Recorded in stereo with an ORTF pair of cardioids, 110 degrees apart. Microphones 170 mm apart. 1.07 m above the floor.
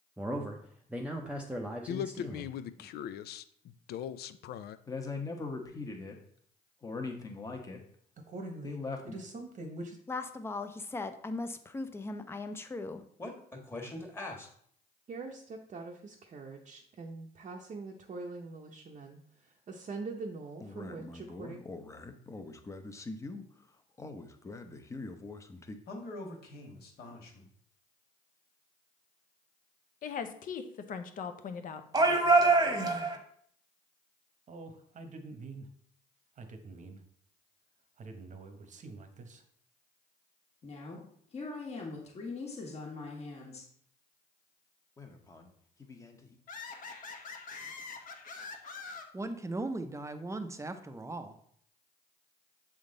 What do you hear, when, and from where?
0.2 s a man speaking: 5° right, 0.7 m
1.9 s a man speaking: 65° left, 0.5 m
4.9 s a man speaking: 20° left, 1.0 m
8.2 s a woman speaking: 45° right, 1.0 m
10.1 s a woman speaking: 15° left, 0.6 m
13.2 s a man speaking: 15° left, 1.6 m
15.1 s a woman speaking: 40° right, 0.7 m
20.6 s a man speaking: 15° left, 0.8 m
25.9 s a man speaking: 60° left, 1.9 m
30.0 s a woman speaking: 50° left, 0.8 m
31.9 s a shout: 20° right, 1.1 m
34.5 s a man speaking: 45° right, 1.0 m
40.6 s a woman speaking: 35° left, 1.6 m
45.0 s a man speaking: 15° left, 1.1 m
46.5 s laughter: 50° left, 1.3 m
49.1 s a woman speaking: 15° right, 0.6 m